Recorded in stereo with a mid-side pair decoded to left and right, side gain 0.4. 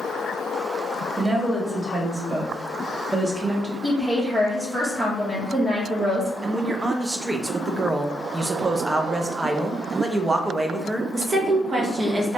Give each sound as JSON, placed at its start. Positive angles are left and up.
{"t": 1.2, "sound": "a woman speaking", "azimuth_deg": -25, "distance_m": 1.8}
{"t": 3.8, "sound": "a woman speaking", "azimuth_deg": -5, "distance_m": 1.0}
{"t": 6.4, "sound": "a man speaking", "azimuth_deg": -25, "distance_m": 0.5}
{"t": 11.1, "sound": "a woman speaking", "azimuth_deg": -50, "distance_m": 0.9}